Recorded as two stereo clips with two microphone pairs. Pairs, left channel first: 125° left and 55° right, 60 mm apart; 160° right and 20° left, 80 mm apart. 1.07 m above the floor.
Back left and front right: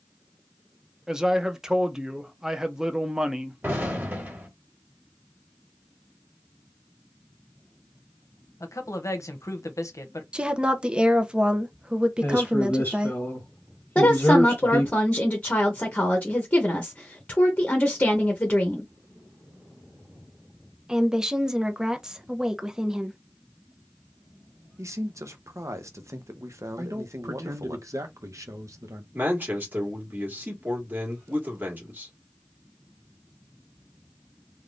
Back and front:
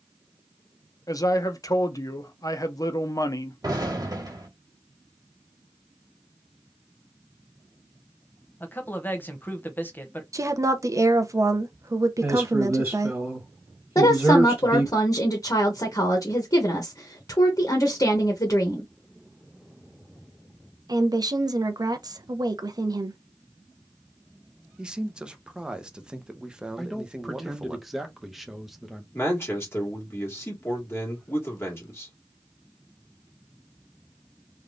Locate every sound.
1.1 s a man speaking: 130° right, 0.6 m
3.6 s an explosion: 5° right, 1.3 m
8.6 s a man speaking: 140° left, 0.7 m
10.3 s a woman speaking: 15° left, 0.5 m
12.2 s a man speaking: 80° left, 1.3 m
13.9 s a woman speaking: 170° right, 0.8 m
20.9 s a woman speaking: 25° left, 0.5 m
24.8 s a man speaking: 60° right, 0.7 m
26.8 s a man speaking: 70° right, 0.8 m
29.1 s a man speaking: 105° right, 1.7 m